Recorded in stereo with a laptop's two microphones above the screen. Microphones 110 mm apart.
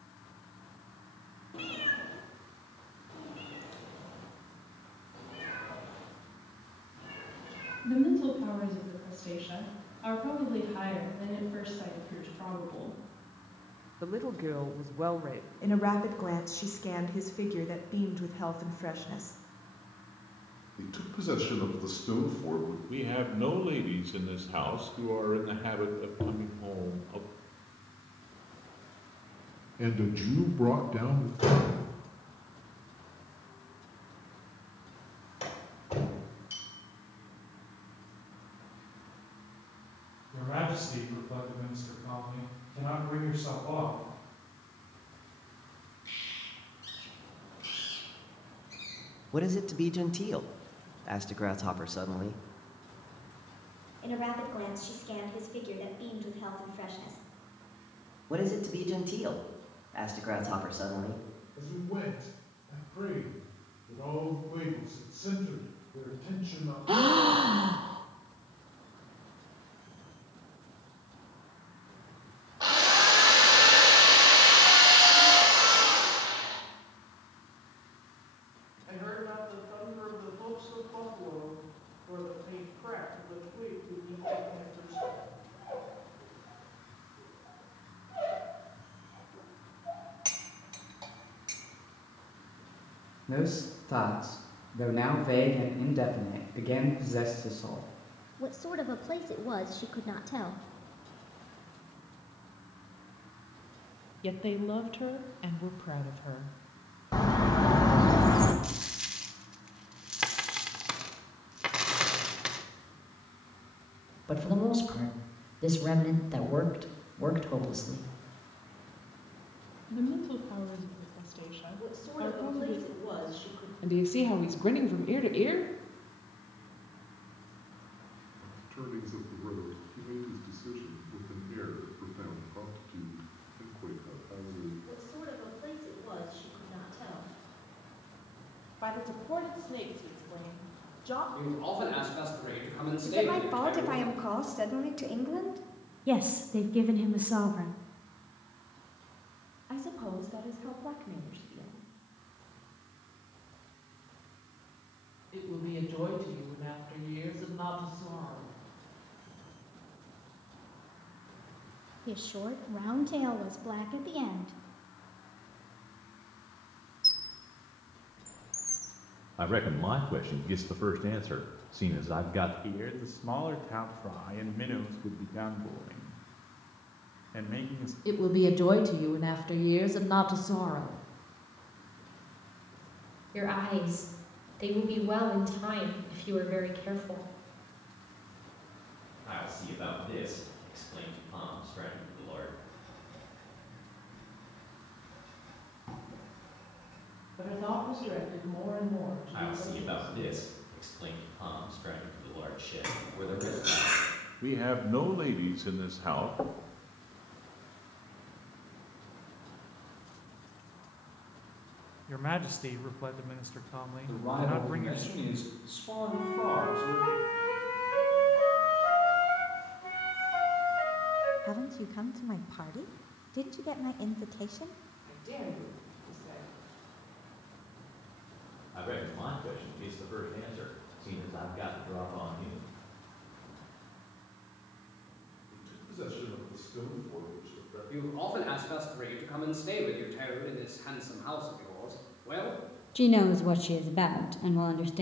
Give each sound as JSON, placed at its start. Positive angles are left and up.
{"t": 1.5, "sound": "a cat meowing", "side_deg": 60, "distance_m": 0.6}
{"t": 7.8, "sound": "a woman speaking", "side_deg": 10, "distance_m": 5.5}
{"t": 14.0, "sound": "a woman speaking", "side_deg": -25, "distance_m": 0.5}
{"t": 15.6, "sound": "a woman speaking", "side_deg": 25, "distance_m": 0.8}
{"t": 20.8, "sound": "a man speaking", "side_deg": 40, "distance_m": 1.9}
{"t": 22.9, "sound": "a man speaking", "side_deg": -80, "distance_m": 1.0}
{"t": 26.2, "sound": "tapping", "side_deg": 10, "distance_m": 1.1}
{"t": 29.8, "sound": "a man speaking", "side_deg": -15, "distance_m": 0.8}
{"t": 31.4, "sound": "a door slam", "side_deg": 75, "distance_m": 2.5}
{"t": 36.5, "sound": "a bell", "side_deg": -25, "distance_m": 4.5}
{"t": 40.3, "sound": "a man speaking", "side_deg": 50, "distance_m": 4.5}
{"t": 46.0, "sound": "a bird", "side_deg": 30, "distance_m": 2.5}
{"t": 49.3, "sound": "a man speaking", "side_deg": 5, "distance_m": 0.6}
{"t": 54.0, "sound": "a woman speaking", "side_deg": 75, "distance_m": 2.0}
{"t": 58.3, "sound": "a man speaking", "side_deg": -15, "distance_m": 2.0}
{"t": 61.6, "sound": "a man speaking", "side_deg": 65, "distance_m": 3.5}
{"t": 66.9, "sound": "a gasp", "side_deg": -55, "distance_m": 0.5}
{"t": 72.6, "sound": "a drill", "side_deg": -40, "distance_m": 1.5}
{"t": 78.9, "sound": "a woman speaking", "side_deg": -40, "distance_m": 3.5}
{"t": 84.1, "sound": "a squeak", "side_deg": 40, "distance_m": 4.5}
{"t": 90.2, "sound": "cutlery clinking", "side_deg": -40, "distance_m": 0.8}
{"t": 93.3, "sound": "a man speaking", "side_deg": 40, "distance_m": 1.0}
{"t": 98.4, "sound": "a woman speaking", "side_deg": 35, "distance_m": 0.6}
{"t": 104.2, "sound": "a woman speaking", "side_deg": 65, "distance_m": 0.5}
{"t": 107.1, "sound": "a bird", "side_deg": 35, "distance_m": 0.7}
{"t": 108.6, "sound": "a dropped coin", "side_deg": -5, "distance_m": 0.7}
{"t": 114.3, "sound": "a man speaking", "side_deg": 5, "distance_m": 1.2}
{"t": 119.9, "sound": "a woman speaking", "side_deg": 55, "distance_m": 0.7}
{"t": 121.8, "sound": "a woman speaking", "side_deg": 40, "distance_m": 2.5}
{"t": 123.8, "sound": "a woman speaking", "side_deg": 65, "distance_m": 0.9}
{"t": 128.4, "sound": "a man speaking", "side_deg": -25, "distance_m": 2.5}
{"t": 134.8, "sound": "a woman speaking", "side_deg": 30, "distance_m": 4.0}
{"t": 138.8, "sound": "a woman speaking", "side_deg": 45, "distance_m": 1.9}
{"t": 141.3, "sound": "a man speaking", "side_deg": 55, "distance_m": 3.5}
{"t": 143.1, "sound": "a woman speaking", "side_deg": 0, "distance_m": 1.7}
{"t": 146.1, "sound": "a woman speaking", "side_deg": -15, "distance_m": 0.7}
{"t": 149.7, "sound": "a woman speaking", "side_deg": -20, "distance_m": 1.9}
{"t": 155.3, "sound": "a woman speaking", "side_deg": 20, "distance_m": 4.5}
{"t": 162.1, "sound": "a woman speaking", "side_deg": -45, "distance_m": 0.8}
{"t": 167.0, "sound": "a squeak", "side_deg": 30, "distance_m": 0.6}
{"t": 169.4, "sound": "a man speaking", "side_deg": -30, "distance_m": 0.6}
{"t": 172.6, "sound": "a man speaking", "side_deg": 25, "distance_m": 0.8}
{"t": 178.1, "sound": "a woman speaking", "side_deg": 35, "distance_m": 0.8}
{"t": 183.3, "sound": "a woman speaking", "side_deg": -10, "distance_m": 1.3}
{"t": 189.2, "sound": "a man speaking", "side_deg": 10, "distance_m": 5.5}
{"t": 192.5, "sound": "writing", "side_deg": 0, "distance_m": 5.0}
{"t": 197.4, "sound": "a woman speaking", "side_deg": 5, "distance_m": 5.0}
{"t": 199.3, "sound": "a man speaking", "side_deg": -40, "distance_m": 3.0}
{"t": 202.8, "sound": "cutlery clinking", "side_deg": -15, "distance_m": 3.5}
{"t": 204.4, "sound": "a man speaking", "side_deg": -35, "distance_m": 1.0}
{"t": 206.4, "sound": "knocking", "side_deg": 20, "distance_m": 0.9}
{"t": 212.1, "sound": "a man speaking", "side_deg": 15, "distance_m": 0.7}
{"t": 214.1, "sound": "a man speaking", "side_deg": 50, "distance_m": 3.0}
{"t": 216.1, "sound": "a flute", "side_deg": 30, "distance_m": 3.5}
{"t": 221.4, "sound": "a woman speaking", "side_deg": 35, "distance_m": 0.6}
{"t": 225.1, "sound": "a woman speaking", "side_deg": 40, "distance_m": 4.5}
{"t": 228.7, "sound": "a man speaking", "side_deg": 20, "distance_m": 3.0}
{"t": 235.5, "sound": "a man speaking", "side_deg": 35, "distance_m": 4.0}
{"t": 237.9, "sound": "a man speaking", "side_deg": 25, "distance_m": 3.0}
{"t": 242.9, "sound": "a woman speaking", "side_deg": 65, "distance_m": 0.8}